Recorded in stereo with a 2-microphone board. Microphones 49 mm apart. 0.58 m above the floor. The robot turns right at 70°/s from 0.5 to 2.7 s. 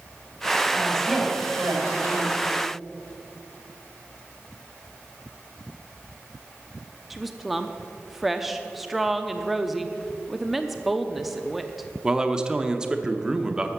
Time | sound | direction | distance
0.7 | a woman speaking | 170° left | 4.5 m
7.1 | a woman speaking | 5° right (ahead or behind) | 0.6 m
12.0 | a man speaking | 15° right (ahead or behind) | 0.9 m